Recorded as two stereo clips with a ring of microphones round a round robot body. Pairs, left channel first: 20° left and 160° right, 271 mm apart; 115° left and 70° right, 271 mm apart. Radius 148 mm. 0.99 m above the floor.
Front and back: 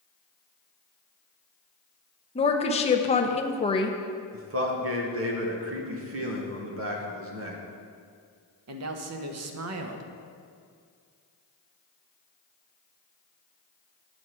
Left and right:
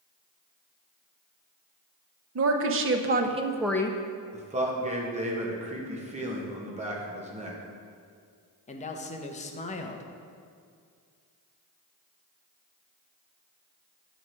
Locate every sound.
2.4 s a woman speaking: 45° right, 1.1 m; by 4.0 s 80° left, 0.6 m
4.3 s a man speaking: 130° right, 1.6 m
8.7 s a woman speaking: 175° left, 0.9 m